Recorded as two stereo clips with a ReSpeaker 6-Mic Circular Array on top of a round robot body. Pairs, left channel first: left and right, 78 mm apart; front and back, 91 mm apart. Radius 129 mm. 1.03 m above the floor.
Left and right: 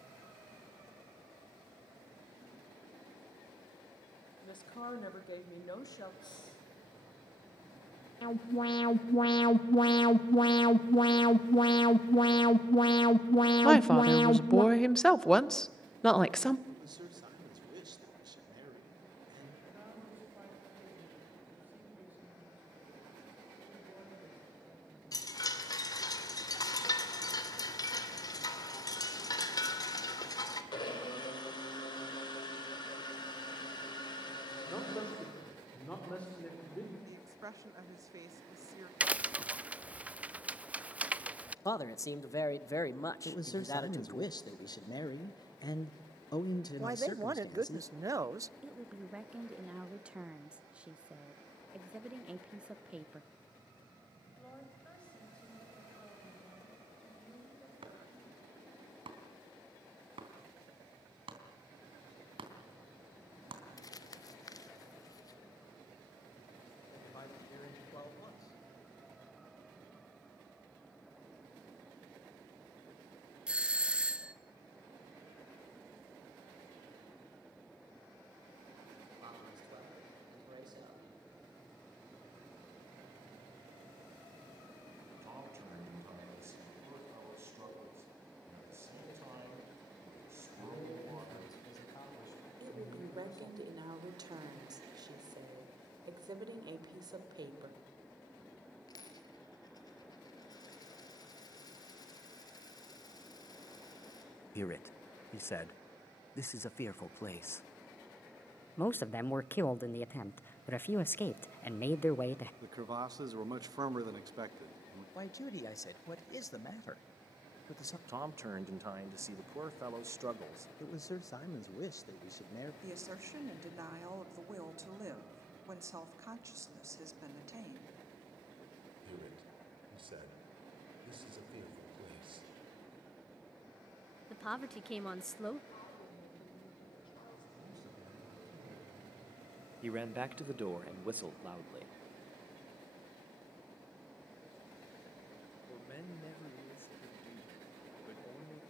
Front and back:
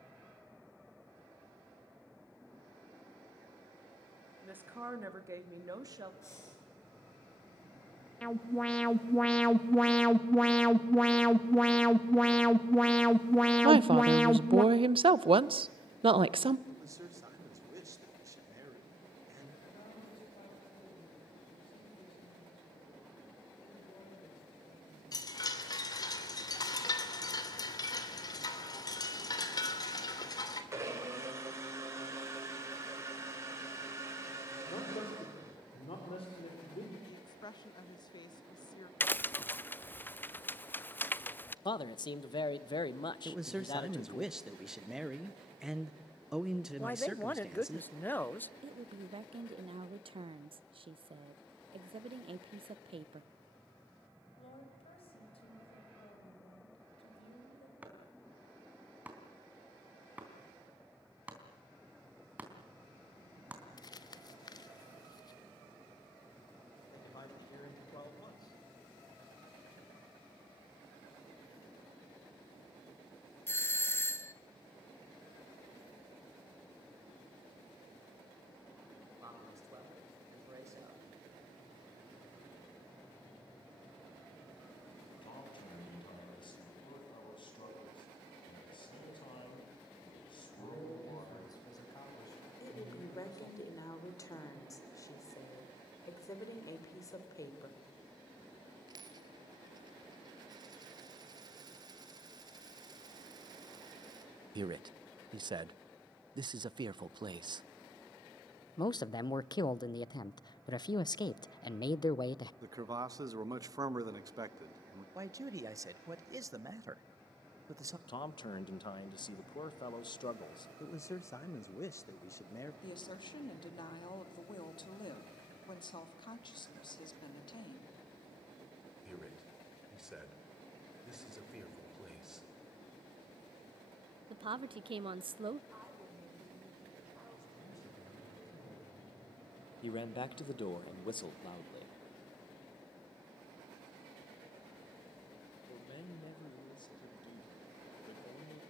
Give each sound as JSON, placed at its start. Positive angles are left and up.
{"t": 4.4, "sound": "a woman speaking", "azimuth_deg": 105, "distance_m": 2.5}
{"t": 6.2, "sound": "breathing", "azimuth_deg": 60, "distance_m": 8.5}
{"t": 8.2, "sound": "an alarm", "azimuth_deg": 80, "distance_m": 1.7}
{"t": 13.6, "sound": "a woman speaking", "azimuth_deg": 170, "distance_m": 0.9}
{"t": 16.7, "sound": "a man speaking", "azimuth_deg": -125, "distance_m": 3.0}
{"t": 19.6, "sound": "a woman speaking", "azimuth_deg": -25, "distance_m": 7.5}
{"t": 25.1, "sound": "a chime", "azimuth_deg": 45, "distance_m": 2.5}
{"t": 30.7, "sound": "a blender", "azimuth_deg": 120, "distance_m": 6.0}
{"t": 34.7, "sound": "a man speaking", "azimuth_deg": 15, "distance_m": 4.5}
{"t": 37.0, "sound": "a woman speaking", "azimuth_deg": -45, "distance_m": 1.1}
{"t": 39.0, "sound": "a crack", "azimuth_deg": -40, "distance_m": 0.8}
{"t": 41.6, "sound": "a man speaking", "azimuth_deg": 40, "distance_m": 0.7}
{"t": 43.2, "sound": "a man speaking", "azimuth_deg": 95, "distance_m": 1.0}
{"t": 46.8, "sound": "a man speaking", "azimuth_deg": -65, "distance_m": 0.7}
{"t": 48.6, "sound": "a woman speaking", "azimuth_deg": -165, "distance_m": 0.7}
{"t": 54.4, "sound": "a woman speaking", "azimuth_deg": 10, "distance_m": 6.0}
{"t": 57.8, "sound": "chopping", "azimuth_deg": -105, "distance_m": 3.5}
{"t": 63.8, "sound": "crumpling", "azimuth_deg": 45, "distance_m": 1.1}
{"t": 66.9, "sound": "a man speaking", "azimuth_deg": 45, "distance_m": 5.0}
{"t": 73.5, "sound": "a doorbell", "azimuth_deg": -30, "distance_m": 1.4}
{"t": 79.2, "sound": "a man speaking", "azimuth_deg": -125, "distance_m": 4.5}
{"t": 85.2, "sound": "a man speaking", "azimuth_deg": -35, "distance_m": 8.0}
{"t": 90.6, "sound": "a man speaking", "azimuth_deg": 50, "distance_m": 6.0}
{"t": 92.6, "sound": "a woman speaking", "azimuth_deg": -55, "distance_m": 3.5}
{"t": 98.9, "sound": "a dropped coin", "azimuth_deg": 135, "distance_m": 3.5}
{"t": 104.5, "sound": "a man speaking", "azimuth_deg": 145, "distance_m": 0.6}
{"t": 108.8, "sound": "a man speaking", "azimuth_deg": 30, "distance_m": 0.7}
{"t": 112.6, "sound": "a man speaking", "azimuth_deg": -130, "distance_m": 1.0}
{"t": 115.2, "sound": "a man speaking", "azimuth_deg": 130, "distance_m": 1.1}
{"t": 118.1, "sound": "a man speaking", "azimuth_deg": -35, "distance_m": 0.9}
{"t": 120.8, "sound": "a man speaking", "azimuth_deg": 50, "distance_m": 0.6}
{"t": 122.8, "sound": "a woman speaking", "azimuth_deg": -35, "distance_m": 2.0}
{"t": 129.1, "sound": "a man speaking", "azimuth_deg": -95, "distance_m": 3.5}
{"t": 134.3, "sound": "a woman speaking", "azimuth_deg": 175, "distance_m": 0.5}
{"t": 135.7, "sound": "a woman speaking", "azimuth_deg": 100, "distance_m": 5.0}
{"t": 137.6, "sound": "a man speaking", "azimuth_deg": -50, "distance_m": 7.0}
{"t": 139.8, "sound": "a man speaking", "azimuth_deg": -20, "distance_m": 1.0}
{"t": 145.7, "sound": "a man speaking", "azimuth_deg": 25, "distance_m": 1.3}